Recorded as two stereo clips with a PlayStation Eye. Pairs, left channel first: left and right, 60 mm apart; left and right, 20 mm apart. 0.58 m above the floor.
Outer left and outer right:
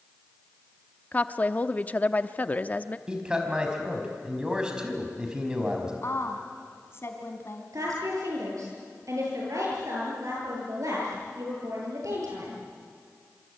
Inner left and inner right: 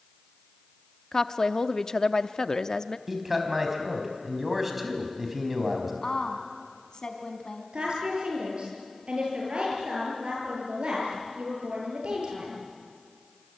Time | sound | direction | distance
1.1 | a woman speaking | 30° left (ahead or behind) | 0.8 m
3.1 | a man speaking | 15° right (ahead or behind) | 4.5 m
6.0 | a woman speaking | 45° left (ahead or behind) | 4 m
7.7 | a woman speaking | 65° right (ahead or behind) | 9.5 m